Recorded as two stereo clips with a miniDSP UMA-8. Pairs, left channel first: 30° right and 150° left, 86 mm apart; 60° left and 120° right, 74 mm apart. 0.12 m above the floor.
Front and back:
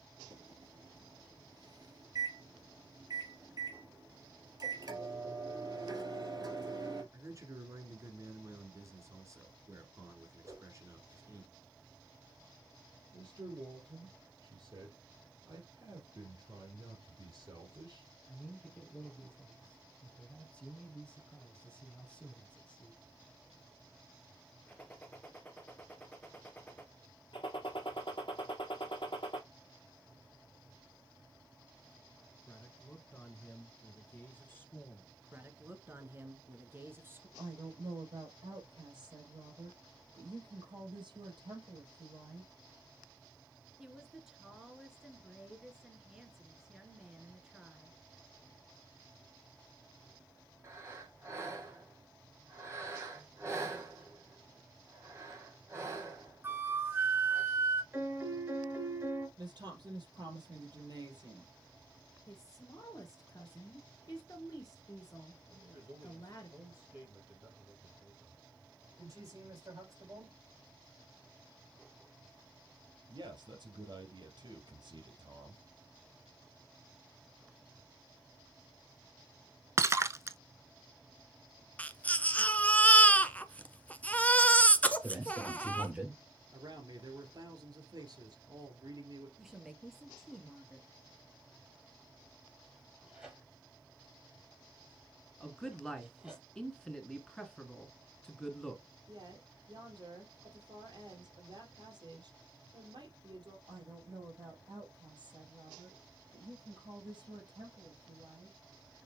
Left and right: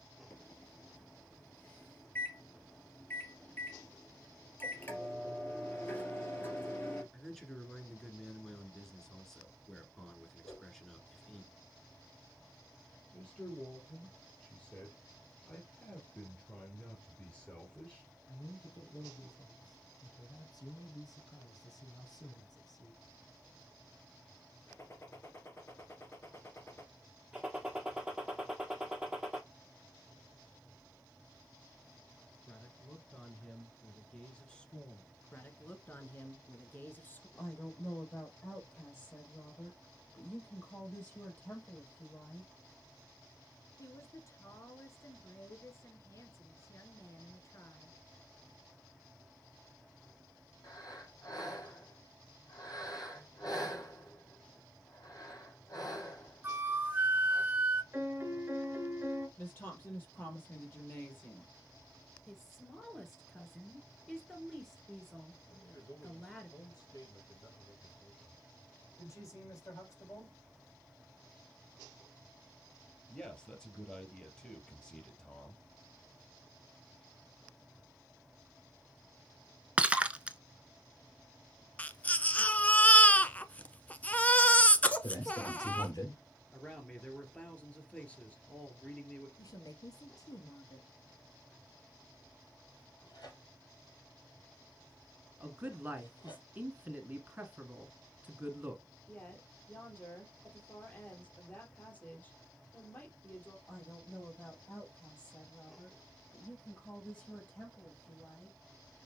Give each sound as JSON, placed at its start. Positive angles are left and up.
{"t": 0.3, "sound": "a microwave", "azimuth_deg": 120, "distance_m": 2.5}
{"t": 7.1, "sound": "a man speaking", "azimuth_deg": 140, "distance_m": 1.7}
{"t": 10.4, "sound": "a whoosh", "azimuth_deg": 100, "distance_m": 4.0}
{"t": 13.1, "sound": "a man speaking", "azimuth_deg": 130, "distance_m": 2.5}
{"t": 18.3, "sound": "a man speaking", "azimuth_deg": 45, "distance_m": 2.5}
{"t": 24.7, "sound": "a gunshot", "azimuth_deg": 30, "distance_m": 1.7}
{"t": 27.3, "sound": "a gunshot", "azimuth_deg": -40, "distance_m": 1.4}
{"t": 32.5, "sound": "a man speaking", "azimuth_deg": 0, "distance_m": 1.7}
{"t": 35.3, "sound": "a man speaking", "azimuth_deg": 105, "distance_m": 1.4}
{"t": 37.4, "sound": "a woman speaking", "azimuth_deg": 125, "distance_m": 4.0}
{"t": 43.8, "sound": "a woman speaking", "azimuth_deg": 70, "distance_m": 1.6}
{"t": 50.6, "sound": "breathing", "azimuth_deg": 90, "distance_m": 2.0}
{"t": 56.4, "sound": "a flute", "azimuth_deg": -165, "distance_m": 0.7}
{"t": 57.9, "sound": "a piano", "azimuth_deg": -165, "distance_m": 1.5}
{"t": 59.4, "sound": "a woman speaking", "azimuth_deg": 120, "distance_m": 4.0}
{"t": 62.3, "sound": "a woman speaking", "azimuth_deg": -25, "distance_m": 2.0}
{"t": 65.5, "sound": "a man speaking", "azimuth_deg": 85, "distance_m": 3.5}
{"t": 69.0, "sound": "a woman speaking", "azimuth_deg": 105, "distance_m": 5.0}
{"t": 73.1, "sound": "a man speaking", "azimuth_deg": 140, "distance_m": 2.5}
{"t": 79.8, "sound": "breaking glass", "azimuth_deg": 175, "distance_m": 0.5}
{"t": 81.8, "sound": "a baby crying", "azimuth_deg": 15, "distance_m": 0.7}
{"t": 85.0, "sound": "a man speaking", "azimuth_deg": 75, "distance_m": 2.5}
{"t": 86.5, "sound": "a man speaking", "azimuth_deg": 130, "distance_m": 2.0}
{"t": 89.4, "sound": "a woman speaking", "azimuth_deg": 65, "distance_m": 2.0}
{"t": 92.8, "sound": "tearing paper", "azimuth_deg": 75, "distance_m": 3.0}
{"t": 95.4, "sound": "a man speaking", "azimuth_deg": -95, "distance_m": 1.3}
{"t": 99.1, "sound": "a woman speaking", "azimuth_deg": 125, "distance_m": 2.5}
{"t": 103.7, "sound": "a woman speaking", "azimuth_deg": 125, "distance_m": 4.5}